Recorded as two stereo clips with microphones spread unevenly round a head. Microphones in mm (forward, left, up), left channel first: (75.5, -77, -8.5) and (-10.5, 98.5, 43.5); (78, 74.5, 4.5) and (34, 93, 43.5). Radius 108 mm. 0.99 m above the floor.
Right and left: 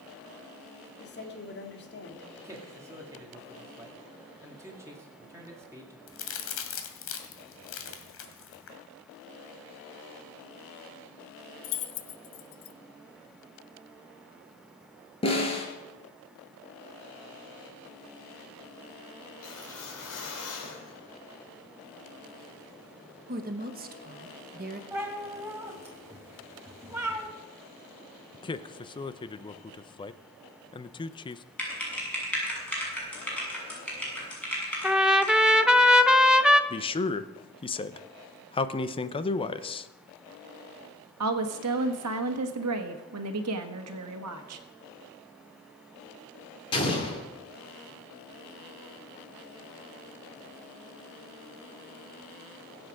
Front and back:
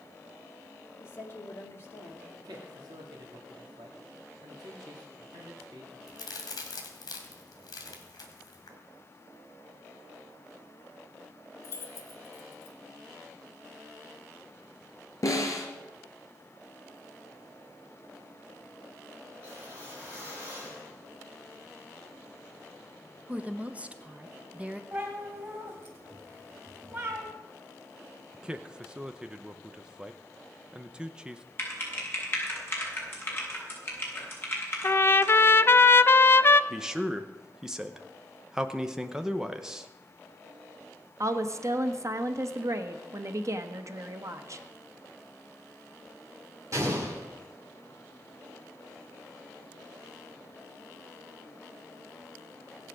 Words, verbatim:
He said you would understand. Tips facilitated with this way. And the two chiefs returned its speed. For the most part, they're... Kick facilitated Waputa's flight, and the two chiefs... Be sure, he said. How can he think otherwise? All was still and silent as the grave when they began their dreary watch.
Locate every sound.
1.0 s a woman speaking: 40° right, 2.5 m
2.4 s a man speaking: 165° right, 2 m
6.1 s a crack: 45° right, 2 m
11.6 s keys jangling: 60° right, 0.9 m
15.2 s a snare drum: straight ahead, 4 m
19.4 s a whoosh: 85° right, 3.5 m
23.3 s a woman speaking: 70° left, 1.2 m
24.9 s a cat meowing: 170° right, 1.4 m
28.3 s a man speaking: 80° right, 0.5 m
31.6 s typing on a keyboard: 20° left, 6.5 m
34.8 s a trumpet: 60° left, 0.6 m
36.7 s a man speaking: 70° right, 0.7 m
41.2 s a woman speaking: 120° left, 1.5 m
46.7 s an explosion: 130° right, 2.5 m